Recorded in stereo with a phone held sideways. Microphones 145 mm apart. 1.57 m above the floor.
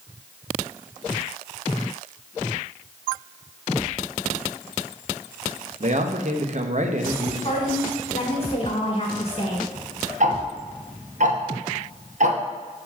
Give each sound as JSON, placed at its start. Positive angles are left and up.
{"t": 5.8, "sound": "a man speaking", "side_deg": -55, "distance_m": 1.0}
{"t": 7.4, "sound": "a woman speaking", "side_deg": 45, "distance_m": 1.9}
{"t": 10.2, "sound": "ticking", "side_deg": -60, "distance_m": 0.9}